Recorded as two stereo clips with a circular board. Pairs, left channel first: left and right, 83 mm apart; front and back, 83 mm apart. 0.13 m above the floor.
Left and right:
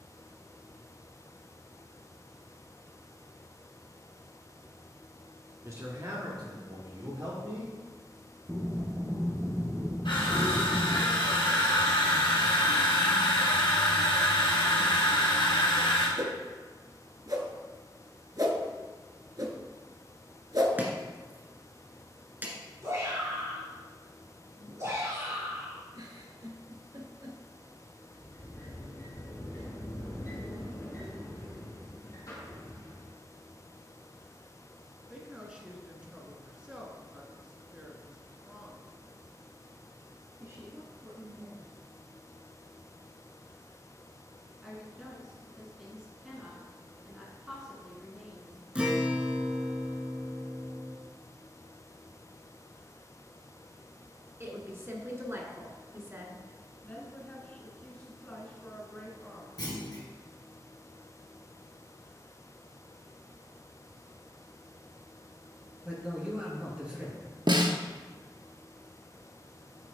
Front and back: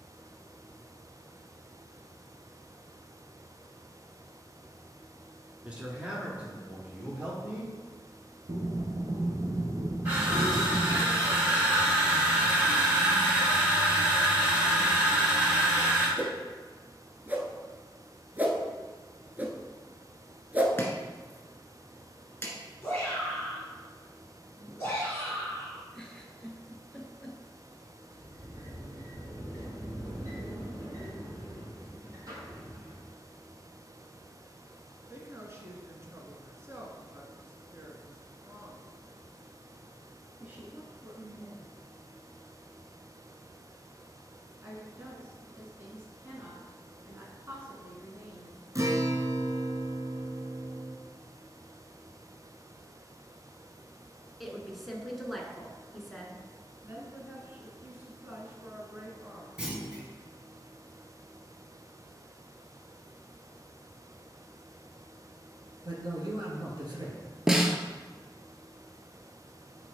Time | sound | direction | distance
5.6 | a man speaking | 110° right | 1.8 m
8.5 | breathing | 160° right | 1.4 m
10.1 | crushing | 110° left | 2.5 m
16.2 | a whoosh | 115° right | 0.9 m
20.8 | chopping | 45° right | 1.6 m
22.8 | a shout | 65° right | 2.0 m
25.9 | a giggle | 80° right | 1.1 m
28.1 | a sliding door | 135° left | 2.5 m
35.1 | a woman speaking | 160° right | 1.3 m
40.4 | a woman speaking | 125° right | 1.4 m
44.6 | a woman speaking | 165° right | 1.7 m
48.8 | a guitar | 160° right | 0.8 m
54.4 | a woman speaking | 90° right | 1.2 m
56.8 | a woman speaking | 145° left | 1.6 m
59.6 | a clunk | 105° left | 3 m
65.8 | a man speaking | 165° right | 2.5 m
67.5 | a snare drum | 95° right | 0.7 m